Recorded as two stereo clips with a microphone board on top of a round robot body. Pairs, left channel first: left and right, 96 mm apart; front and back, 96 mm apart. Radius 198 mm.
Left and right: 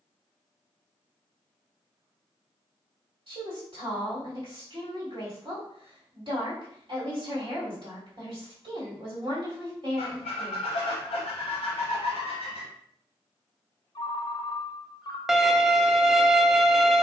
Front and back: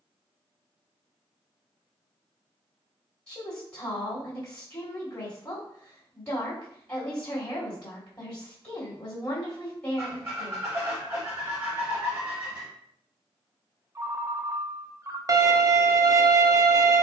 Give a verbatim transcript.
She was tall and extremely graceful, dark, at least her hair was dark, but her skin was wonderfully fair and clear.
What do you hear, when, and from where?
3.3 s a woman speaking: 75° right, 1.7 m
10.0 s a squeak: 115° left, 0.5 m
13.9 s a ringtone: 125° left, 0.7 m
15.3 s a violin: 175° right, 0.7 m